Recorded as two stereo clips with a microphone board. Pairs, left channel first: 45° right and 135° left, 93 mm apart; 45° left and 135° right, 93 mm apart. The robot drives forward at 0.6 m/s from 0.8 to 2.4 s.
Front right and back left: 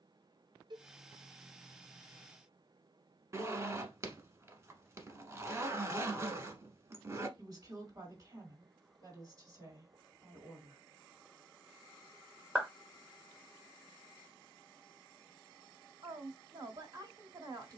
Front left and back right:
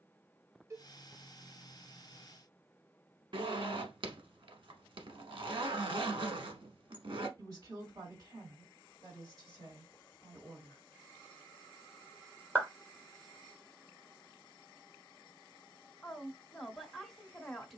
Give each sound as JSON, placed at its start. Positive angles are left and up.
{"t": 0.7, "sound": "a cowbell", "azimuth_deg": 170, "distance_m": 0.9}
{"t": 3.3, "sound": "a zipper", "azimuth_deg": -165, "distance_m": 0.9}
{"t": 7.4, "sound": "a woman speaking", "azimuth_deg": -175, "distance_m": 2.5}
{"t": 12.6, "sound": "a clap", "azimuth_deg": -170, "distance_m": 1.0}
{"t": 16.0, "sound": "a woman speaking", "azimuth_deg": 135, "distance_m": 1.1}